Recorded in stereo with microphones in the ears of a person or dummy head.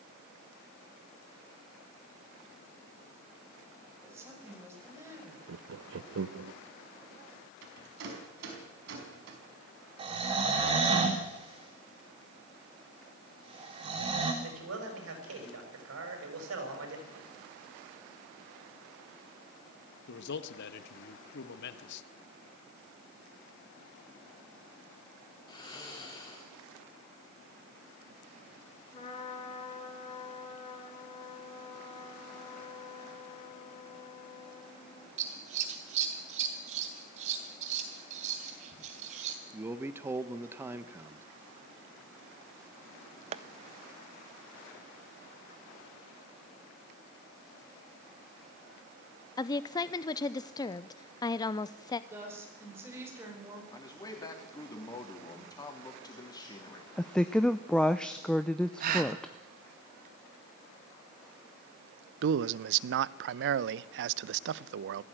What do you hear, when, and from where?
4.0 s a woman speaking: 15° right (ahead or behind), 6.5 m
5.5 s laughter: 70° right (ahead or behind), 1.1 m
7.6 s a rattle: 65° right (ahead or behind), 5 m
10.0 s snoring: 30° right (ahead or behind), 3.5 m
14.4 s a man speaking: 90° right, 6 m
20.1 s a man speaking: 65° left (ahead or behind), 1.5 m
25.5 s snoring: 25° left (ahead or behind), 3 m
28.9 s a trumpet: 35° left (ahead or behind), 4 m
35.2 s scissors: 40° right (ahead or behind), 3 m
39.5 s a man speaking: 15° right (ahead or behind), 1.0 m
43.3 s tapping: 35° right (ahead or behind), 0.6 m
49.4 s a woman speaking: 20° left (ahead or behind), 0.5 m
52.1 s a woman speaking: 15° right (ahead or behind), 5.5 m
53.7 s a man speaking: 20° left (ahead or behind), 3 m
57.0 s a woman speaking: 5° left (ahead or behind), 0.6 m
58.8 s a gasp: 55° right (ahead or behind), 2.0 m
62.2 s a man speaking: 65° right (ahead or behind), 0.6 m